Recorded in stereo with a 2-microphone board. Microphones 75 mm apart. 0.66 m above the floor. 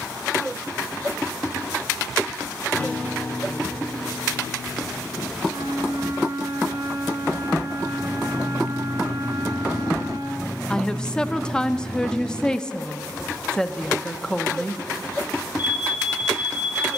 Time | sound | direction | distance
2.7 | a guitar | 20° left (ahead or behind) | 1.1 m
5.5 | a flute | 60° right (ahead or behind) | 2.5 m
10.7 | a woman speaking | 10° left (ahead or behind) | 0.6 m
15.6 | an alarm | 25° right (ahead or behind) | 1.5 m